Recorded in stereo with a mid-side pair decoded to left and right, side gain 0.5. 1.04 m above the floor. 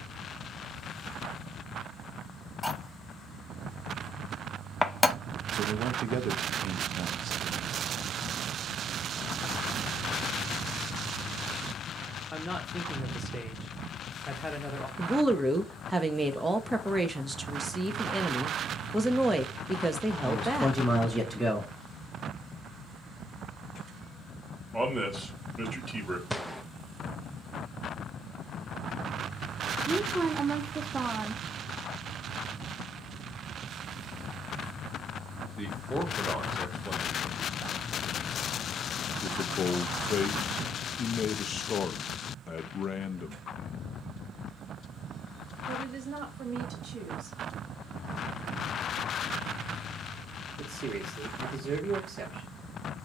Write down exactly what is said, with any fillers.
So they weren't together once. I'm not thinking of the stage. I've had another... The Boolooroo, having made all preparations to receive the enemy, was annoyed because they held There's back. twenty miles yet to go. On this, Mister T-Bird. Which one amongst the song? The Orthodox explanation. With a bold face, he made a start at random. But it is not for me to choose. But seriously, I deserve your exception.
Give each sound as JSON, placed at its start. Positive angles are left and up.
{"t": 2.6, "sound": "cutlery clinking", "azimuth_deg": 10, "distance_m": 0.5}
{"t": 5.5, "sound": "a man speaking", "azimuth_deg": -65, "distance_m": 0.6}
{"t": 12.3, "sound": "a man speaking", "azimuth_deg": 20, "distance_m": 1.0}
{"t": 15.0, "sound": "a woman speaking", "azimuth_deg": -15, "distance_m": 0.8}
{"t": 20.2, "sound": "a man speaking", "azimuth_deg": 0, "distance_m": 1.1}
{"t": 24.7, "sound": "a man speaking", "azimuth_deg": -10, "distance_m": 1.7}
{"t": 26.3, "sound": "a gunshot", "azimuth_deg": 0, "distance_m": 0.5}
{"t": 29.9, "sound": "a woman speaking", "azimuth_deg": -25, "distance_m": 0.6}
{"t": 35.5, "sound": "a man speaking", "azimuth_deg": -5, "distance_m": 1.6}
{"t": 39.2, "sound": "a man speaking", "azimuth_deg": 45, "distance_m": 0.5}
{"t": 45.7, "sound": "a woman speaking", "azimuth_deg": -65, "distance_m": 1.7}
{"t": 50.6, "sound": "a man speaking", "azimuth_deg": -50, "distance_m": 1.4}